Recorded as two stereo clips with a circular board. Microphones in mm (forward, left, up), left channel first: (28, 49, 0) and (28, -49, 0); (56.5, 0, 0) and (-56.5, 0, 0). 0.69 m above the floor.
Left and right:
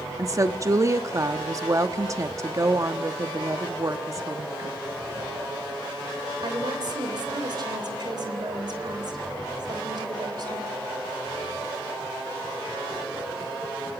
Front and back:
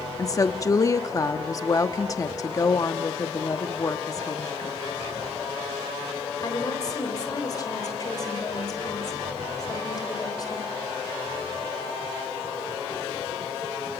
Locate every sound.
0.2 s a woman speaking: 45° right, 1.0 m
6.4 s a woman speaking: 50° right, 3.5 m